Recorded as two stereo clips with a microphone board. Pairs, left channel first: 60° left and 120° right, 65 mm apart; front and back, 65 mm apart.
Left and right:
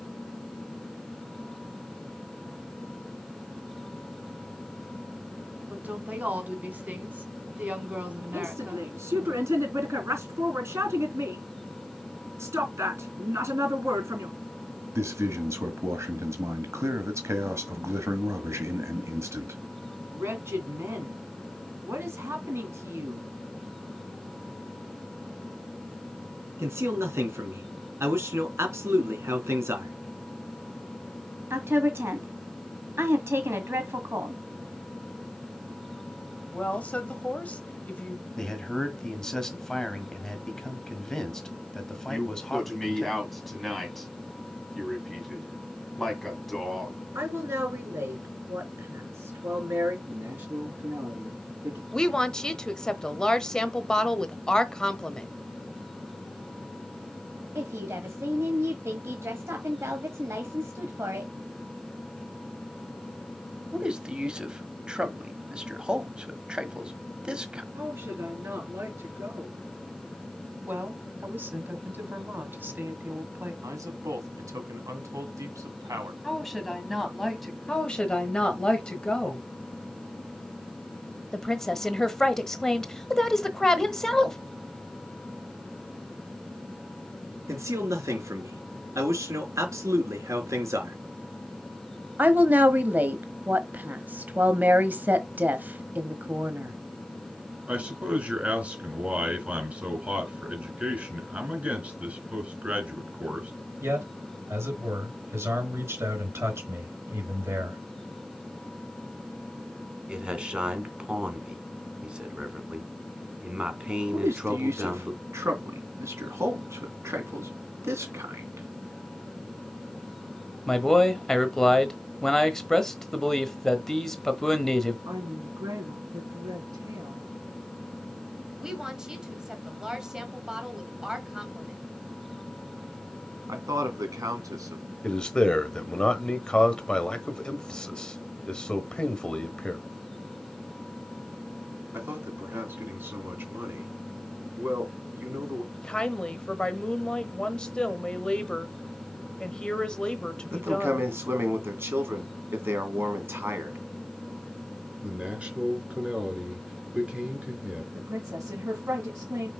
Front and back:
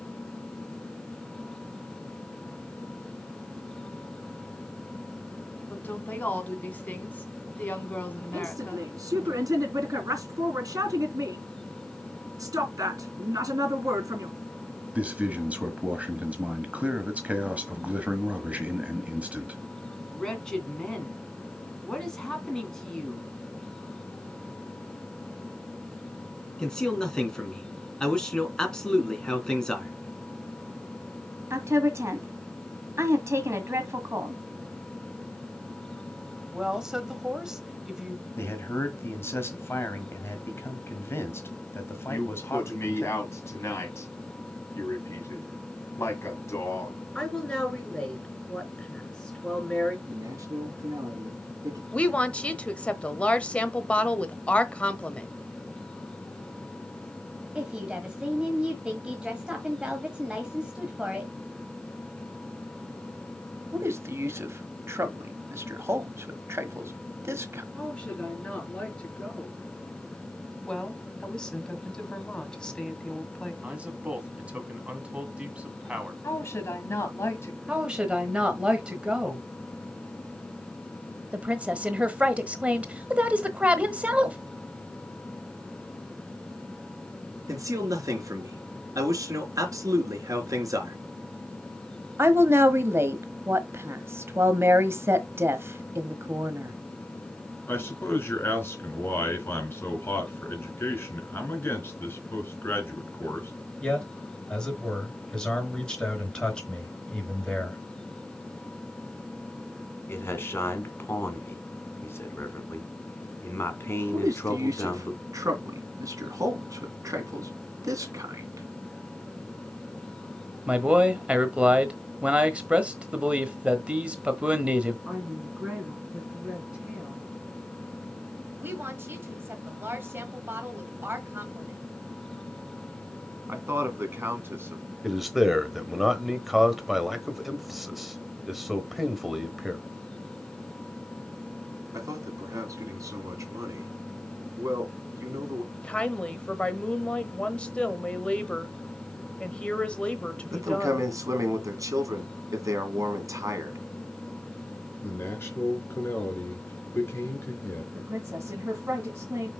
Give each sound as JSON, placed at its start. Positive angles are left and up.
{"t": 5.7, "sound": "a woman speaking", "azimuth_deg": -60, "distance_m": 1.9}
{"t": 8.3, "sound": "a woman speaking", "azimuth_deg": -160, "distance_m": 3.5}
{"t": 14.9, "sound": "a man speaking", "azimuth_deg": -120, "distance_m": 1.3}
{"t": 20.1, "sound": "a man speaking", "azimuth_deg": -80, "distance_m": 2.5}
{"t": 26.6, "sound": "a man speaking", "azimuth_deg": -75, "distance_m": 2.5}
{"t": 31.5, "sound": "a woman speaking", "azimuth_deg": -155, "distance_m": 2.0}
{"t": 36.5, "sound": "a woman speaking", "azimuth_deg": 110, "distance_m": 1.1}
{"t": 38.4, "sound": "a man speaking", "azimuth_deg": -20, "distance_m": 1.8}
{"t": 42.1, "sound": "a man speaking", "azimuth_deg": -30, "distance_m": 2.5}
{"t": 47.1, "sound": "a woman speaking", "azimuth_deg": -75, "distance_m": 4.5}
{"t": 50.1, "sound": "a man speaking", "azimuth_deg": -160, "distance_m": 2.5}
{"t": 51.9, "sound": "a woman speaking", "azimuth_deg": 0, "distance_m": 0.9}
{"t": 57.5, "sound": "a woman speaking", "azimuth_deg": -115, "distance_m": 1.3}
{"t": 63.7, "sound": "a man speaking", "azimuth_deg": 170, "distance_m": 1.2}
{"t": 67.7, "sound": "a woman speaking", "azimuth_deg": -80, "distance_m": 4.0}
{"t": 70.7, "sound": "a woman speaking", "azimuth_deg": -75, "distance_m": 1.7}
{"t": 73.6, "sound": "a man speaking", "azimuth_deg": -115, "distance_m": 2.0}
{"t": 76.2, "sound": "a woman speaking", "azimuth_deg": -30, "distance_m": 2.0}
{"t": 77.7, "sound": "a woman speaking", "azimuth_deg": 120, "distance_m": 1.3}
{"t": 81.3, "sound": "a woman speaking", "azimuth_deg": 135, "distance_m": 1.1}
{"t": 87.5, "sound": "a man speaking", "azimuth_deg": -155, "distance_m": 3.0}
{"t": 92.2, "sound": "a woman speaking", "azimuth_deg": -170, "distance_m": 1.1}
{"t": 97.7, "sound": "a man speaking", "azimuth_deg": -50, "distance_m": 3.5}
{"t": 103.8, "sound": "a man speaking", "azimuth_deg": -75, "distance_m": 4.5}
{"t": 110.1, "sound": "a man speaking", "azimuth_deg": -50, "distance_m": 2.0}
{"t": 114.1, "sound": "a man speaking", "azimuth_deg": -160, "distance_m": 2.5}
{"t": 120.7, "sound": "a man speaking", "azimuth_deg": 135, "distance_m": 1.2}
{"t": 125.0, "sound": "a woman speaking", "azimuth_deg": -100, "distance_m": 2.5}
{"t": 128.6, "sound": "a woman speaking", "azimuth_deg": 165, "distance_m": 1.7}
{"t": 133.5, "sound": "a man speaking", "azimuth_deg": -130, "distance_m": 2.0}
{"t": 135.0, "sound": "a man speaking", "azimuth_deg": 100, "distance_m": 1.0}
{"t": 141.9, "sound": "a man speaking", "azimuth_deg": -165, "distance_m": 3.0}
{"t": 145.7, "sound": "a woman speaking", "azimuth_deg": 15, "distance_m": 0.9}
{"t": 150.5, "sound": "a man speaking", "azimuth_deg": -170, "distance_m": 2.0}
{"t": 155.0, "sound": "a man speaking", "azimuth_deg": -50, "distance_m": 3.0}
{"t": 157.9, "sound": "a woman speaking", "azimuth_deg": -145, "distance_m": 2.0}